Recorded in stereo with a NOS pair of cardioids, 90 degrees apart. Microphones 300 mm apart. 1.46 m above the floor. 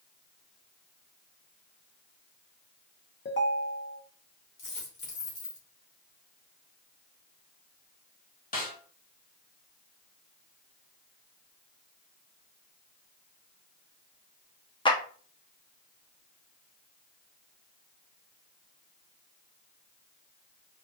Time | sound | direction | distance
3.2 | a ringtone | 40° left | 1.1 m
4.6 | a dropped coin | 45° left | 2.5 m
8.5 | a snare drum | 30° left | 2.5 m
14.8 | a clap | 15° left | 1.2 m